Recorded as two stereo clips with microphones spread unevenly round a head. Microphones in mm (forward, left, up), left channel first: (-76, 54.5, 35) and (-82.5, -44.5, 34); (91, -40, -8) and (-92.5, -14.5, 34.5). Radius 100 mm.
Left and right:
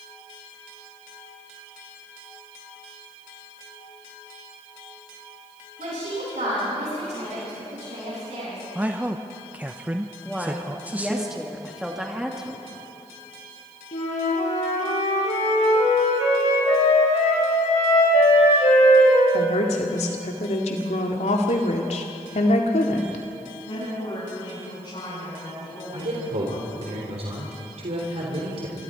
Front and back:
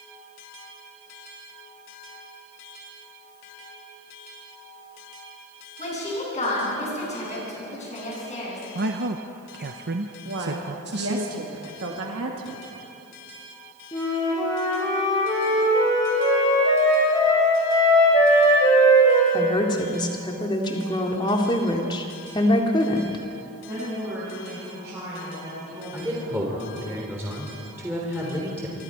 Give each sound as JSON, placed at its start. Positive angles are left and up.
{"t": 5.8, "sound": "a woman speaking", "azimuth_deg": -60, "distance_m": 10.0}
{"t": 8.8, "sound": "a man speaking", "azimuth_deg": -165, "distance_m": 1.0}
{"t": 10.2, "sound": "a woman speaking", "azimuth_deg": -175, "distance_m": 2.0}
{"t": 13.9, "sound": "a flute", "azimuth_deg": 65, "distance_m": 5.5}
{"t": 19.3, "sound": "a woman speaking", "azimuth_deg": 60, "distance_m": 2.0}
{"t": 23.6, "sound": "a woman speaking", "azimuth_deg": 95, "distance_m": 9.0}
{"t": 25.9, "sound": "a man speaking", "azimuth_deg": -110, "distance_m": 3.5}